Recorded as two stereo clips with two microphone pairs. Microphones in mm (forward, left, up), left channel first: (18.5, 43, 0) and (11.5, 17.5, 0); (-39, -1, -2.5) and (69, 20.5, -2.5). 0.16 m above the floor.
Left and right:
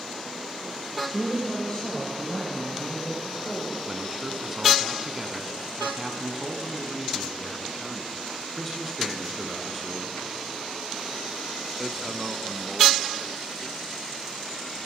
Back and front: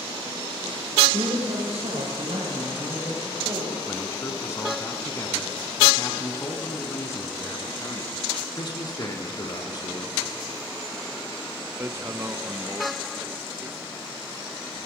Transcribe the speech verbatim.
When the troop was all got together, the captain told them the reason for their return. Christian standards for that as well.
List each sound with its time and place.
1.1 s a woman speaking: 10° left, 5 m; by 3.8 s 45° left, 3 m
3.9 s a man speaking: 165° right, 1.5 m
8.6 s a man speaking: 155° left, 2 m
11.8 s hammering: 25° right, 0.5 m